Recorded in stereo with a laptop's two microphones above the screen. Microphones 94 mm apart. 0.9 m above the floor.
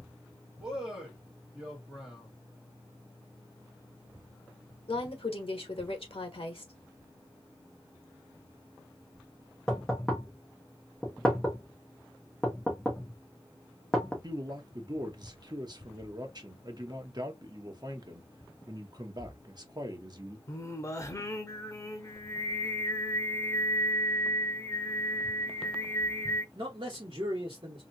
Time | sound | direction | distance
0.6 | a man speaking | 10° right (ahead or behind) | 1.8 m
4.9 | a woman speaking | 70° left (ahead or behind) | 1.1 m
9.7 | knocking | 5° left (ahead or behind) | 0.8 m
14.2 | a man speaking | 45° right (ahead or behind) | 0.8 m
20.5 | singing | 30° left (ahead or behind) | 0.6 m
26.6 | a man speaking | 50° right (ahead or behind) | 1.2 m